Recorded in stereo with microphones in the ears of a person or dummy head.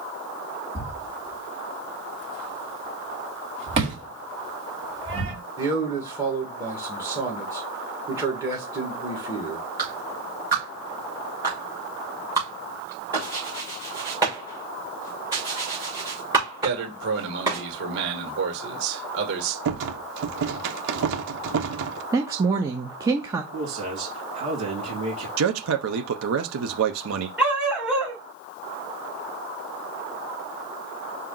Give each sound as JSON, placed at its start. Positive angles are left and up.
{"t": 0.8, "sound": "a thud", "side_deg": -30, "distance_m": 1.2}
{"t": 5.6, "sound": "a man speaking", "side_deg": -20, "distance_m": 1.7}
{"t": 9.8, "sound": "a clap", "side_deg": -20, "distance_m": 2.5}
{"t": 16.6, "sound": "a man speaking", "side_deg": -65, "distance_m": 1.7}
{"t": 19.6, "sound": "a rattle", "side_deg": -60, "distance_m": 0.8}
{"t": 22.1, "sound": "a woman speaking", "side_deg": -20, "distance_m": 0.6}
{"t": 23.5, "sound": "a man speaking", "side_deg": -45, "distance_m": 2.0}
{"t": 25.4, "sound": "a man speaking", "side_deg": -85, "distance_m": 0.7}
{"t": 27.4, "sound": "a dog barking", "side_deg": -10, "distance_m": 3.5}